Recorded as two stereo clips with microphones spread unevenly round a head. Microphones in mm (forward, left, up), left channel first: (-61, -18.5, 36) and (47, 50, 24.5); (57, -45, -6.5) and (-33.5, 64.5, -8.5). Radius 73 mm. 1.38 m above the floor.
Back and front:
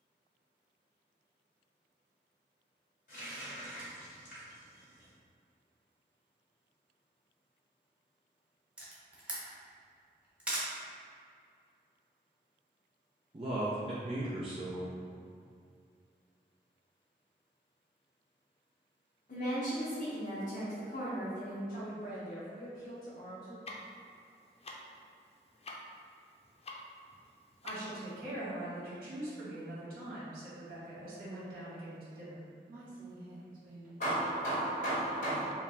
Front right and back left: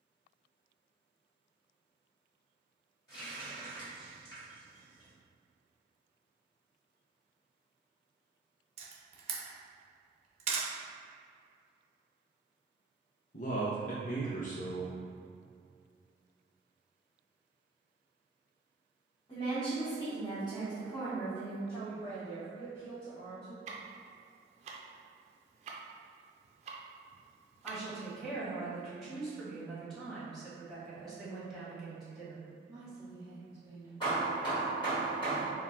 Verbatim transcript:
Love and hate are so. The man she was speaking of turned the corner of the new. Tommy Brand therefore appealed to arms with. I shall take care how I let you choose for me another time, said Rebecca as they went down again to dinner. My Sylvia explained.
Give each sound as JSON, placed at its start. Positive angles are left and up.
{"t": 3.1, "sound": "a running tap", "azimuth_deg": -115, "distance_m": 1.9}
{"t": 8.8, "sound": "a camera shutter", "azimuth_deg": 115, "distance_m": 0.8}
{"t": 13.3, "sound": "a man speaking", "azimuth_deg": -25, "distance_m": 0.6}
{"t": 19.3, "sound": "a woman speaking", "azimuth_deg": -115, "distance_m": 0.9}
{"t": 21.7, "sound": "a woman speaking", "azimuth_deg": -115, "distance_m": 1.2}
{"t": 23.7, "sound": "ticking", "azimuth_deg": 175, "distance_m": 0.5}
{"t": 27.6, "sound": "a woman speaking", "azimuth_deg": 40, "distance_m": 1.8}
{"t": 32.7, "sound": "a woman speaking", "azimuth_deg": 55, "distance_m": 1.5}
{"t": 34.0, "sound": "hammering", "azimuth_deg": -110, "distance_m": 1.7}